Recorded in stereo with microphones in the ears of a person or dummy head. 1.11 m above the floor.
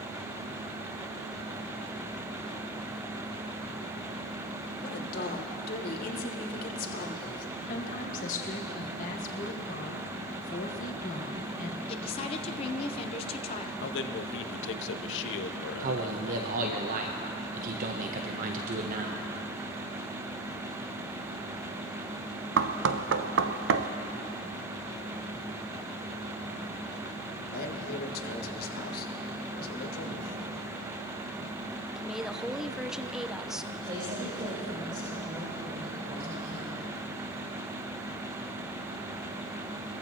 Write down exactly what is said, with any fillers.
What a dull, dirty, insignificant spot. Sometimes a strip of fast-wood car, four feet long, and it decided to bring the offenders to trial. How then will he who takes up a shield or... How will you live all your life if you don't make up your mind to do it now? May the Holy Virgin aid us.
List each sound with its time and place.
4.8 s a woman speaking: 55° left (ahead or behind), 2.5 m
7.7 s a woman speaking: 45° left (ahead or behind), 1.6 m
11.9 s a woman speaking: 35° left (ahead or behind), 0.8 m
13.8 s a man speaking: 70° left (ahead or behind), 0.9 m
15.8 s a man speaking: 50° right (ahead or behind), 0.9 m
22.6 s knocking: 65° right (ahead or behind), 0.6 m
27.5 s a man speaking: 55° left (ahead or behind), 1.7 m
31.9 s a woman speaking: centre (ahead or behind), 0.5 m
33.7 s a woman speaking: 35° right (ahead or behind), 4.5 m